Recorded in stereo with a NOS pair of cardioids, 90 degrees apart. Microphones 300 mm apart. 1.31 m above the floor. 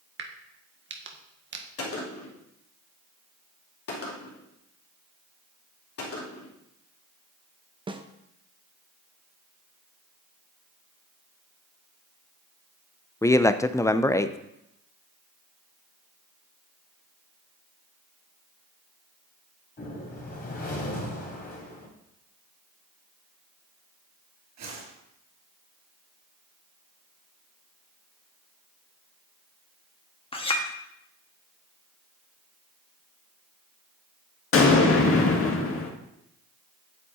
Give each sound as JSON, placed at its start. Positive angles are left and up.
{"t": 0.2, "sound": "a crack", "azimuth_deg": -40, "distance_m": 1.5}
{"t": 1.8, "sound": "a gunshot", "azimuth_deg": 50, "distance_m": 2.5}
{"t": 7.9, "sound": "a snare drum", "azimuth_deg": -15, "distance_m": 0.9}
{"t": 13.2, "sound": "a man speaking", "azimuth_deg": 10, "distance_m": 0.7}
{"t": 19.8, "sound": "a whoosh", "azimuth_deg": 30, "distance_m": 3.0}
{"t": 24.6, "sound": "a whoosh", "azimuth_deg": -70, "distance_m": 5.0}
{"t": 30.3, "sound": "a clink", "azimuth_deg": 20, "distance_m": 1.5}
{"t": 34.5, "sound": "an explosion", "azimuth_deg": 45, "distance_m": 1.9}